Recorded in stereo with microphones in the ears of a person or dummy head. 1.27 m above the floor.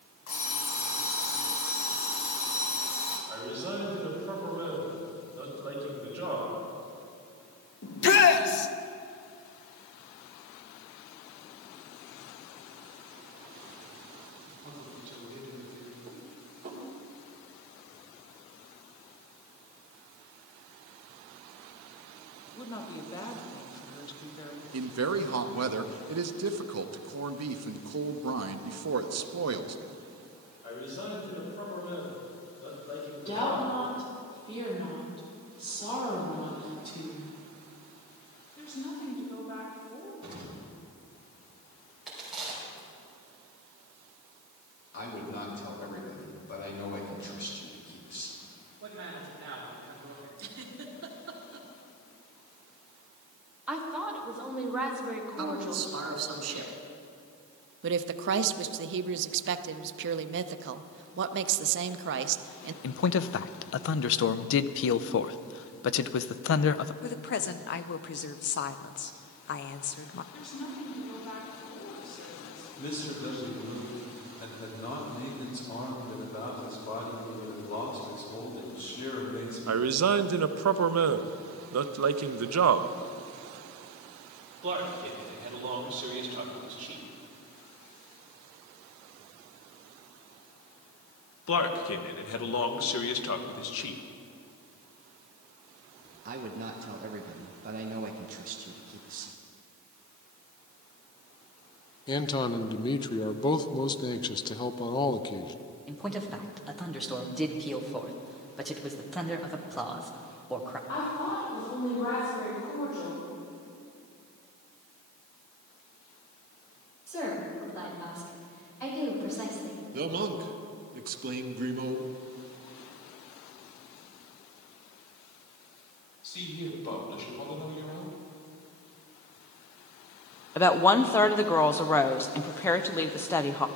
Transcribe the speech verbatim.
I resigned in a proper manner, not liking the job. Piss! Would not be a bad thing for her to be very... In very hot weather, it is difficult to corn beef in cold brine before it spoils. I resigned in a proper manner, not liking... Doubt not, fear not, sorrow not, too. There's nothing to go back for. I would not tell everybody, but I know I can trust you to keep us. What matters now? I thought it was only raspberry cordial. A spar of some ship. But if the Christ which the Hebrews expected was purely mythical, what makes the same Christ? And in point of fact, a thunderstorm did peal forth, but it was the thunder of... For the present, I will preserve silence. I answered. My... There's nothing to go back for. Mister Dudley moved and had not made its arm been about his body when it had lost its hold and sheer amazement. I resigned in a proper manner, not liking the job. Clark came in and had a long, serious talk with his chief. Clark came in and had a long, serious talk with his chief. I would not tell everybody, but I know I can trust you to keep us. Anton and Dmitri are both most anxious to help on all occasions. In point of fact, a thunderstorm did peal forth, but it was the thunder of applause or cry. I thought it was only raspberry cordial. Sir, replied Oscar, I do precisely. The monk, exclaimed Grimaud. See here, publish you want to know your own? About one third of the girls arose and prepared to leave the study hall.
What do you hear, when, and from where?
0.3 s an alarm clock: 70° left (ahead or behind), 2.5 m
3.3 s a man speaking: 10° right (ahead or behind), 4.5 m
7.8 s a shout: 60° left (ahead or behind), 0.8 m
14.5 s a man speaking: 35° right (ahead or behind), 3.5 m
16.1 s dishes clattering: 30° right (ahead or behind), 3 m
22.5 s a woman speaking: 20° left (ahead or behind), 1.5 m
24.7 s a man speaking: 80° right, 0.8 m
30.6 s a man speaking: 50° left (ahead or behind), 5 m
33.2 s a woman speaking: 35° left (ahead or behind), 4.5 m
38.6 s a woman speaking: 20° left (ahead or behind), 2 m
40.2 s an explosion: 20° right (ahead or behind), 3 m
42.1 s a crack: centre (ahead or behind), 4 m
44.9 s a man speaking: 60° left (ahead or behind), 2.5 m
48.8 s a man speaking: 60° right (ahead or behind), 2 m
50.4 s a giggle: 65° right (ahead or behind), 1.3 m
53.7 s a woman speaking: centre (ahead or behind), 1.6 m
55.4 s a man speaking: 90° right, 1.9 m
57.8 s a woman speaking: 65° right (ahead or behind), 0.6 m
62.8 s a man speaking: 65° left (ahead or behind), 0.5 m
67.0 s a woman speaking: 55° left (ahead or behind), 0.6 m
70.3 s a woman speaking: 85° left, 3.5 m
72.8 s a man speaking: 50° left (ahead or behind), 3 m
79.7 s a man speaking: 85° right, 0.6 m
84.6 s a man speaking: 30° right (ahead or behind), 3 m
91.5 s a man speaking: 75° left (ahead or behind), 1.2 m
96.2 s a man speaking: 35° right (ahead or behind), 0.6 m
102.1 s a man speaking: 15° left (ahead or behind), 0.5 m
105.9 s a man speaking: centre (ahead or behind), 1.0 m
110.9 s a woman speaking: 75° left (ahead or behind), 5 m
117.1 s a woman speaking: 20° left (ahead or behind), 5.5 m
119.9 s a man speaking: 50° right (ahead or behind), 0.8 m
126.2 s a woman speaking: 55° left (ahead or behind), 4 m
130.6 s a woman speaking: 15° left (ahead or behind), 0.6 m